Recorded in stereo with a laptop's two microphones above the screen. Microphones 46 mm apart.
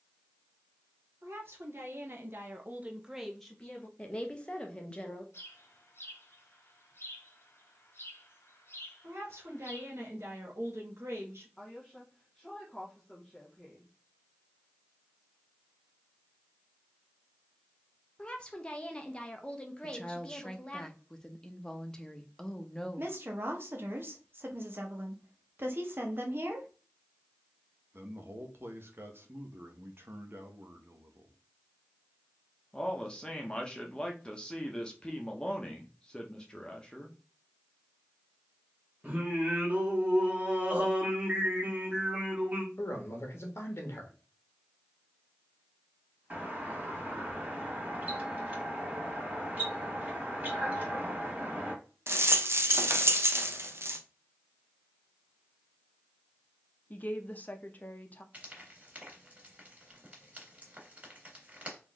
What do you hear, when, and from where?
1.2 s a woman speaking: 60° right (ahead or behind), 1.5 m; by 3.9 s 30° left (ahead or behind), 0.7 m
4.0 s a woman speaking: 25° left (ahead or behind), 0.6 m
5.3 s a bird: 60° left (ahead or behind), 1.0 m
9.0 s a woman speaking: 70° right (ahead or behind), 1.1 m
11.6 s a woman speaking: 10° left (ahead or behind), 0.9 m
18.2 s a woman speaking: 20° left (ahead or behind), 0.6 m
19.8 s a woman speaking: 15° left (ahead or behind), 0.7 m
23.0 s a woman speaking: 55° right (ahead or behind), 0.8 m
27.9 s a man speaking: 55° right (ahead or behind), 0.8 m
32.7 s a man speaking: 20° left (ahead or behind), 0.7 m
39.0 s singing: 30° right (ahead or behind), 0.9 m
42.8 s a man speaking: 65° left (ahead or behind), 1.1 m
46.3 s a doorbell: 35° right (ahead or behind), 2 m
52.1 s a rattle: 65° right (ahead or behind), 0.7 m
56.9 s a woman speaking: 35° left (ahead or behind), 0.7 m
58.3 s frying: 30° right (ahead or behind), 1.8 m